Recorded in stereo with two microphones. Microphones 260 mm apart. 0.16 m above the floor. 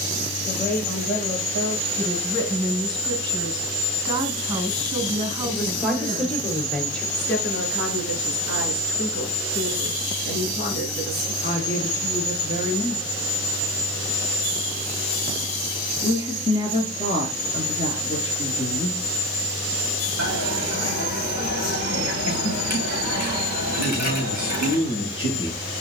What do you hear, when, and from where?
0.5 s a woman speaking: 25° left (ahead or behind), 4.5 m; by 1.9 s 40° left (ahead or behind), 5 m
2.0 s a woman speaking: 20° right (ahead or behind), 1.5 m
5.4 s a woman speaking: 5° left (ahead or behind), 3 m
7.2 s a woman speaking: 50° left (ahead or behind), 3 m
11.4 s a woman speaking: 40° left (ahead or behind), 1.7 m
16.0 s a woman speaking: 25° left (ahead or behind), 2.5 m
20.2 s a dropped coin: 85° left, 3.5 m
23.8 s a man speaking: 55° left (ahead or behind), 4 m